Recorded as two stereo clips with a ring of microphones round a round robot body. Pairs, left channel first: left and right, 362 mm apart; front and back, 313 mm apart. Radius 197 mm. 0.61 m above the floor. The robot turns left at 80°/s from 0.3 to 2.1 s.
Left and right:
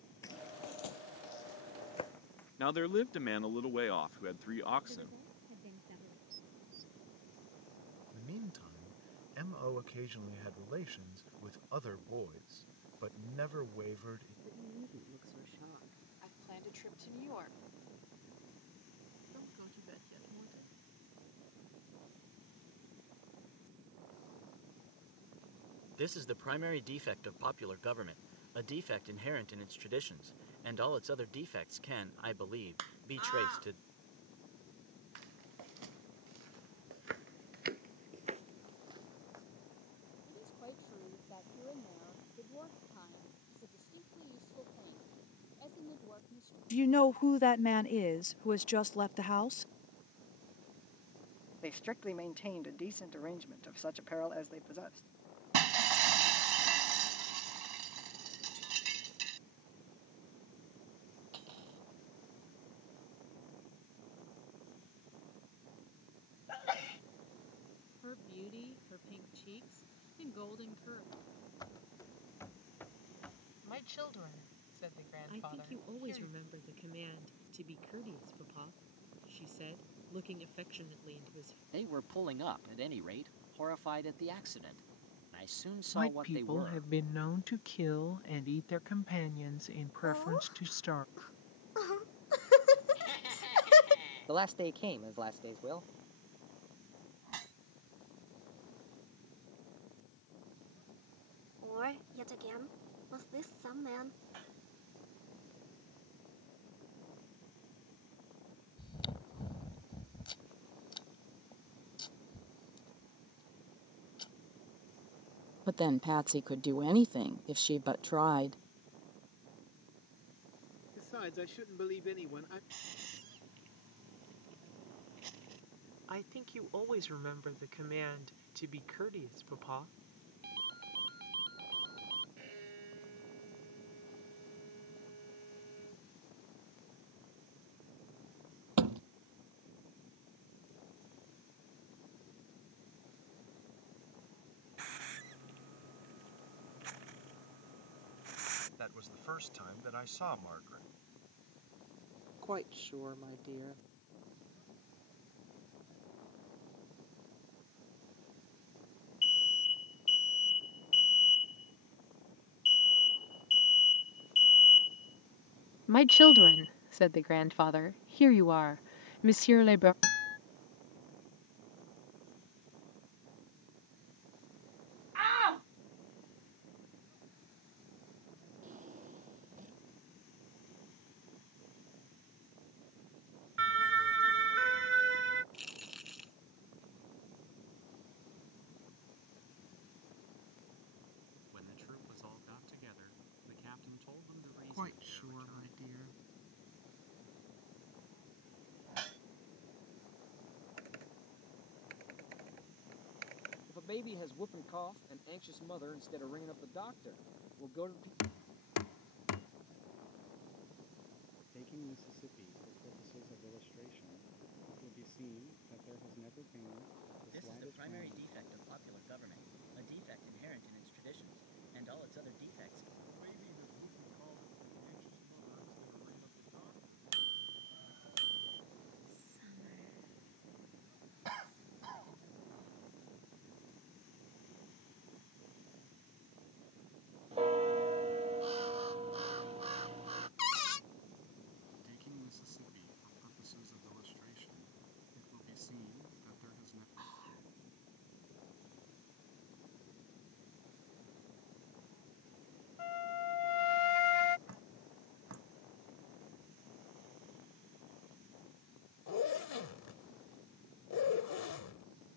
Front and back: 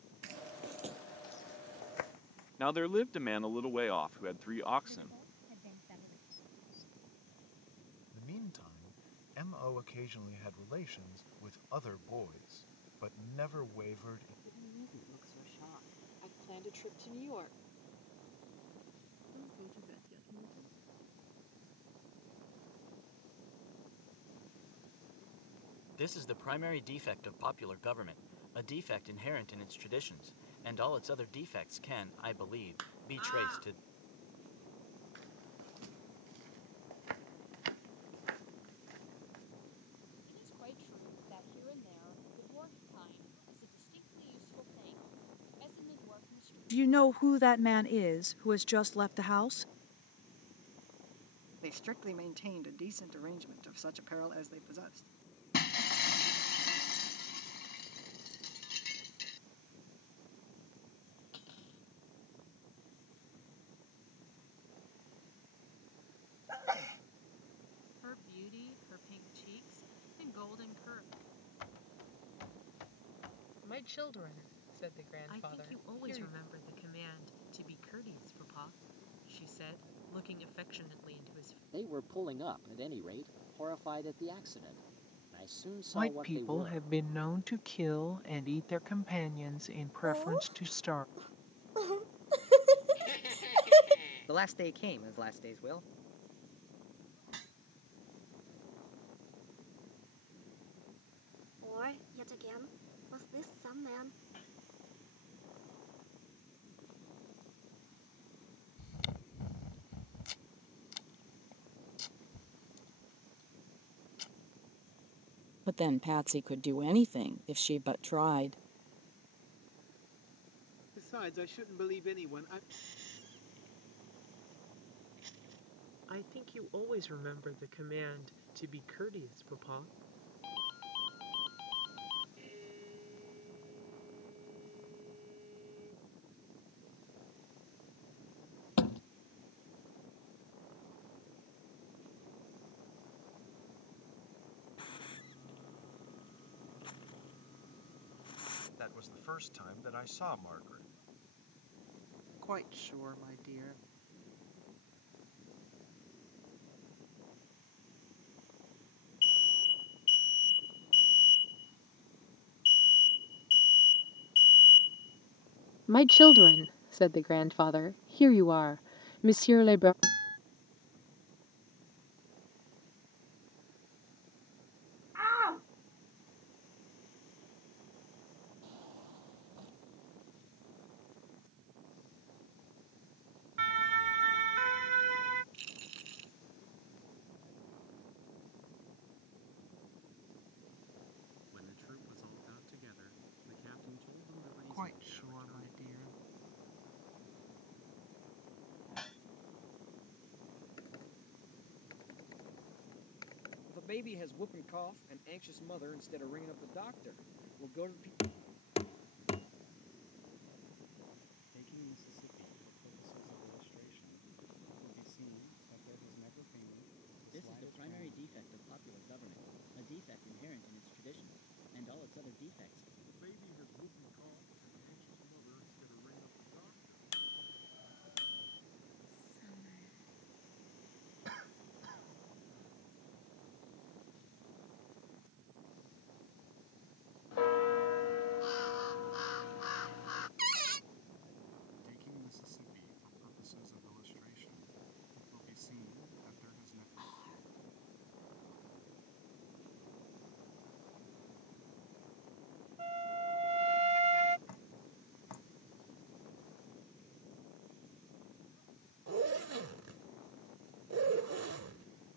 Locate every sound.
0.2 s footsteps: 170° left; by 2.5 s 5° left
2.6 s a man speaking: 85° left
4.8 s a woman speaking: 145° right
6.3 s dishes clattering: 70° right
8.1 s a man speaking: 40° right
14.4 s a woman speaking: 35° right
16.2 s a woman speaking: 70° left
19.3 s a woman speaking: 110° right
26.0 s a man speaking: 40° right
32.8 s a scream: 125° right
35.1 s footsteps: 115° right; by 39.4 s 170° right
40.3 s a woman speaking: 10° left
46.7 s a woman speaking: 35° left
51.6 s a man speaking: 175° left
55.5 s breaking glass: 65° right
61.3 s cutlery clinking: 60° right
66.5 s a sneeze: 100° left
68.0 s a woman speaking: 15° left
71.1 s running footsteps: 10° left; by 73.5 s straight ahead
73.6 s a woman speaking: 55° left
75.3 s a woman speaking: 20° right
81.7 s a man speaking: 105° right
85.9 s a woman speaking: 90° left
90.0 s laughter: 115° left
93.0 s laughter: 60° left
94.3 s a man speaking: 20° right
97.2 s a whoosh: 120° right
101.6 s a woman speaking: 135° right
104.2 s a whoosh: 70° right
108.8 s chewing: 15° left
115.7 s a woman speaking: 145° right
121.0 s a man speaking: 35° left
122.7 s a hiss: 120° right
126.1 s a woman speaking: 125° right
130.4 s a ringtone: 25° right
132.4 s a violin: 105° right
138.8 s a thud: 45° right
144.8 s a hiss: 80° right
148.8 s a man speaking: 45° right
152.4 s a woman speaking: 165° right
159.2 s an alarm: 15° left
165.9 s a woman speaking: 75° left
170.0 s a guitar: 105° left
175.2 s a shout: 100° right
178.6 s a drawer: 160° right
183.6 s a siren: 145° right; by 185.4 s 150° right
185.5 s keys jangling: straight behind
191.5 s a man speaking: 120° right
194.7 s a woman speaking: 145° right
198.8 s a whoosh: 90° right
200.8 s typing on a keyboard: 80° right
203.7 s a man speaking: 25° left
208.2 s knocking: 70° left
211.5 s a man speaking: 5° left
217.3 s a man speaking: 75° right
223.0 s a man speaking: 55° right
227.1 s a bicycle bell: 40° right
229.1 s whispering: 65° right
231.2 s a cough: 120° right
237.3 s a bell: 20° right
240.4 s a cupboard door: 125° left
241.8 s a man speaking: 140° right
247.0 s whispering: 40° right
252.8 s a flute: 115° left
254.5 s dripping: 35° right
259.1 s a zipper: 140° left